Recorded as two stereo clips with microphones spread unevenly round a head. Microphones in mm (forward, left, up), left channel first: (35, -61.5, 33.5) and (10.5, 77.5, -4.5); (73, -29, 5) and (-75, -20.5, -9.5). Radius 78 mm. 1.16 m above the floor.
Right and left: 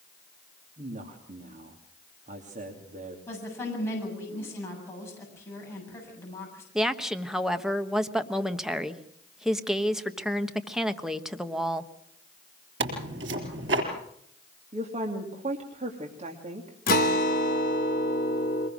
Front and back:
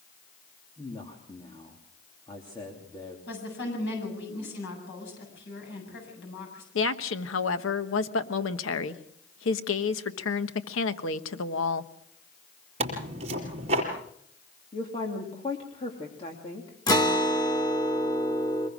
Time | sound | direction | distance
0.8 | a man speaking | 65° left | 2.5 m
3.3 | a woman speaking | 5° right | 7.5 m
6.8 | a woman speaking | 15° left | 1.2 m
12.8 | tearing paper | 120° left | 4 m
14.7 | a woman speaking | 60° left | 2.5 m
16.9 | a guitar | 65° right | 1.5 m